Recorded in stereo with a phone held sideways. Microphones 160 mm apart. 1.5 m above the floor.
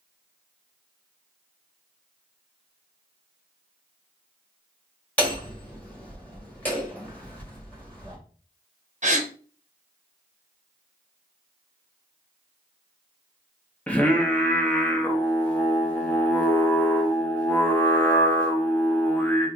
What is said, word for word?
Hmm.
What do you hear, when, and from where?
5.2 s hammering: 10° left (ahead or behind), 2 m
9.0 s a gasp: 45° right (ahead or behind), 0.8 m
13.9 s singing: 10° left (ahead or behind), 0.9 m